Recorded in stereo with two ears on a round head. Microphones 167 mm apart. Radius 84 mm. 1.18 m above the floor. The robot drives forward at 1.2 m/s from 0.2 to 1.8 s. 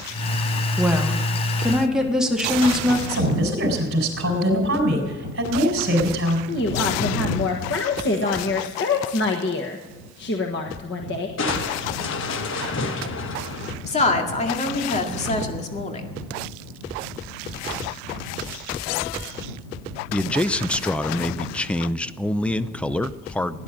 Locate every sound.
0.8 s a woman speaking: 5° right (ahead or behind), 1.3 m
3.1 s a woman speaking: 70° right (ahead or behind), 4.5 m
6.5 s a woman speaking: 60° left (ahead or behind), 1.4 m
11.4 s crushing: 75° left (ahead or behind), 1.5 m
13.9 s a woman speaking: 35° left (ahead or behind), 2 m
20.1 s a man speaking: 5° left (ahead or behind), 0.5 m